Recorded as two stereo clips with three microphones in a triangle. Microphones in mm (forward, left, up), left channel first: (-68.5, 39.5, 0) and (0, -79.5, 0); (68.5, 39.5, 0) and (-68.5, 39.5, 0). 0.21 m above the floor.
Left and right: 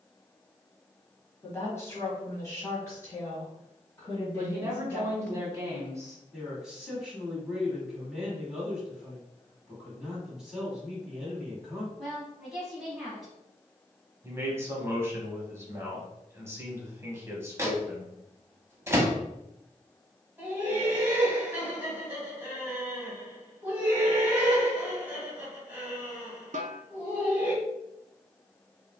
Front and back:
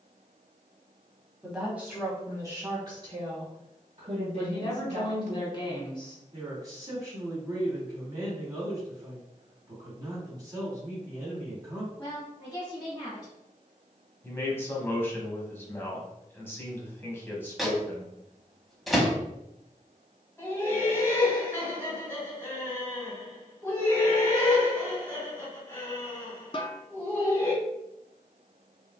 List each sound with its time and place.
1.4 s a woman speaking: 100° left, 1.4 m; by 5.4 s 170° right, 2.5 m
4.4 s a woman speaking: 15° right, 1.4 m
6.3 s a man speaking: 140° right, 1.9 m
12.0 s a woman speaking: 25° left, 1.2 m
14.2 s a man speaking: 40° right, 1.0 m
17.6 s a microwave: 90° right, 0.8 m
20.4 s laughter: 25° right, 1.6 m
26.5 s a snare drum: 45° right, 0.5 m